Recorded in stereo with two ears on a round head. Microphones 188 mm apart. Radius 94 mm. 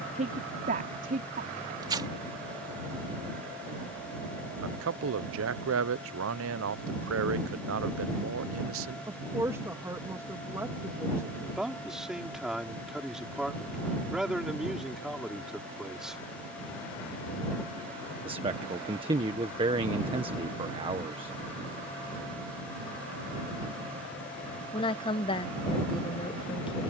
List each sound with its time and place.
0.1 s a woman speaking: 40° right (ahead or behind)
1.8 s tearing paper: 20° right (ahead or behind)
4.6 s a man speaking: 70° right (ahead or behind)
9.1 s a woman speaking: 15° right (ahead or behind)
11.4 s a man speaking: 5° right (ahead or behind)
18.2 s a man speaking: 25° right (ahead or behind)
24.7 s a woman speaking: 25° left (ahead or behind)